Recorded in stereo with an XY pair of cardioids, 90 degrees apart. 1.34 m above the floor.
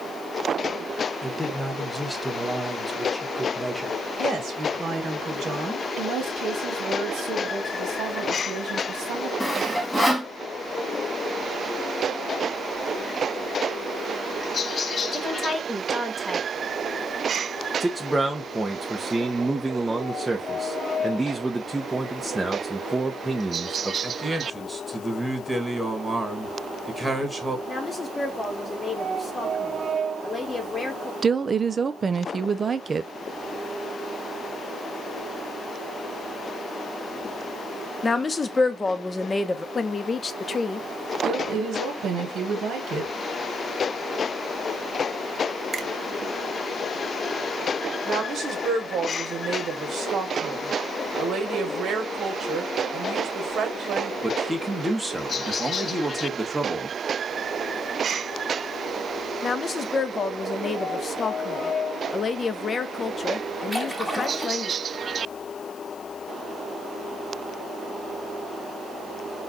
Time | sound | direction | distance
1.2 | a man speaking | 5° left | 1.1 m
4.2 | a woman speaking | 50° right | 1.5 m
6.0 | a woman speaking | 70° right | 1.4 m
9.4 | sawing | 10° left | 1.5 m
15.1 | a woman speaking | straight ahead | 1.4 m
17.8 | a man speaking | 15° right | 0.9 m
24.0 | a man speaking | 5° right | 1.8 m
27.7 | a woman speaking | 35° left | 1.0 m
31.2 | a woman speaking | 40° right | 0.5 m
38.0 | a woman speaking | 30° left | 0.8 m
39.8 | a woman speaking | 40° left | 0.5 m
41.2 | a woman speaking | 65° right | 1.4 m
45.7 | a finger snap | 35° right | 1.5 m
48.1 | a woman speaking | 65° right | 1.4 m
54.2 | a man speaking | 10° right | 1.3 m
59.4 | a woman speaking | 45° left | 0.6 m
63.7 | a splash | straight ahead | 1.7 m